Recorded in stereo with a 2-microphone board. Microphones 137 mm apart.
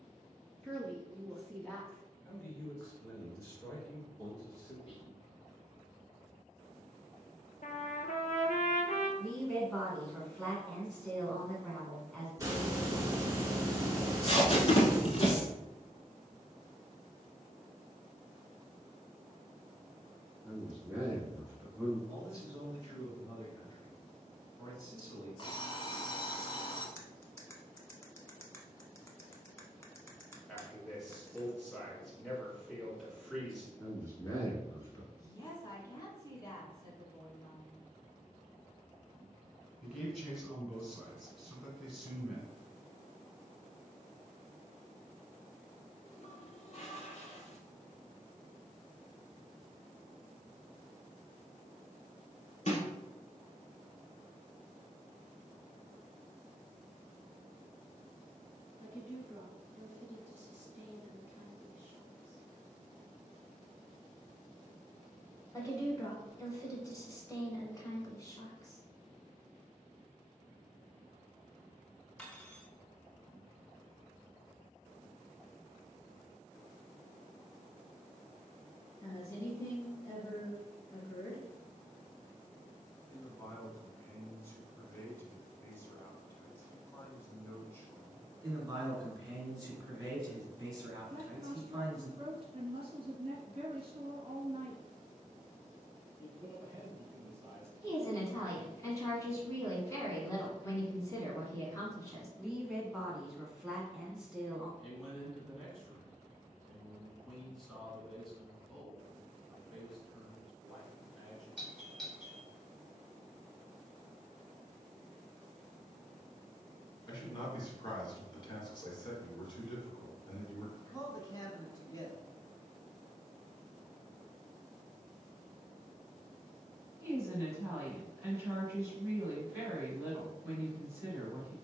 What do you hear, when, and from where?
0.6 s a woman speaking: 5° left (ahead or behind), 1.1 m
2.2 s a man speaking: 15° left (ahead or behind), 1.6 m
4.9 s whispering: 40° left (ahead or behind), 1.8 m
7.6 s a trumpet: 65° left (ahead or behind), 0.6 m
9.2 s a woman speaking: 5° left (ahead or behind), 1.7 m
12.4 s a hiss: 25° right (ahead or behind), 0.7 m
14.0 s tape being pulled: 45° left (ahead or behind), 1.0 m
20.4 s a man speaking: 5° right (ahead or behind), 1.3 m
22.1 s a man speaking: 25° left (ahead or behind), 1.8 m
25.4 s an alarm clock: 40° left (ahead or behind), 0.7 m
27.0 s cutlery clinking: 20° left (ahead or behind), 0.6 m
30.5 s a man speaking: centre (ahead or behind), 1.8 m
33.8 s a man speaking: 20° left (ahead or behind), 1.2 m
35.2 s a woman speaking: 25° left (ahead or behind), 1.5 m
39.8 s a man speaking: centre (ahead or behind), 1.4 m
46.0 s a toilet flushing: 55° left (ahead or behind), 0.8 m
52.7 s a snare drum: 55° left (ahead or behind), 1.0 m
58.8 s a woman speaking: 15° right (ahead or behind), 1.5 m
65.5 s a woman speaking: 25° left (ahead or behind), 1.2 m
72.2 s cutlery clinking: 10° left (ahead or behind), 0.7 m
79.0 s a woman speaking: 20° left (ahead or behind), 1.6 m
83.1 s a man speaking: 15° left (ahead or behind), 1.0 m
88.4 s a man speaking: 20° right (ahead or behind), 1.7 m
91.1 s a woman speaking: 40° right (ahead or behind), 1.3 m
96.2 s a man speaking: 20° right (ahead or behind), 1.0 m
97.8 s a woman speaking: 20° left (ahead or behind), 1.4 m
102.4 s a woman speaking: 5° right (ahead or behind), 1.1 m
104.8 s a man speaking: centre (ahead or behind), 1.9 m
111.6 s a doorbell: 5° left (ahead or behind), 1.7 m
117.1 s a man speaking: 35° left (ahead or behind), 1.6 m
120.8 s a man speaking: 25° left (ahead or behind), 1.2 m
127.0 s a woman speaking: 20° right (ahead or behind), 1.8 m